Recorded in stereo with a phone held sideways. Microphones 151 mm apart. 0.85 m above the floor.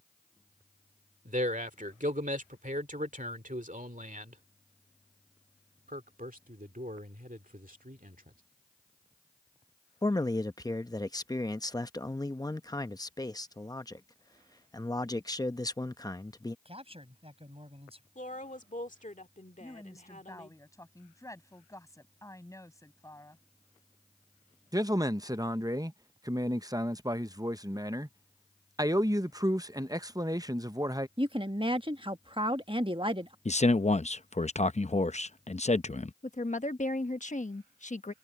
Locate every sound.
1.2 s a man speaking: 60° right (ahead or behind)
5.9 s a man speaking: 65° right (ahead or behind)
10.0 s a man speaking: 25° left (ahead or behind)
16.6 s a man speaking: 40° right (ahead or behind)
18.1 s a woman speaking: 55° left (ahead or behind)
19.6 s a woman speaking: 20° left (ahead or behind)
24.7 s a man speaking: 25° right (ahead or behind)
31.2 s a woman speaking: 35° right (ahead or behind)
33.5 s a man speaking: 50° left (ahead or behind)
36.2 s a woman speaking: 55° left (ahead or behind)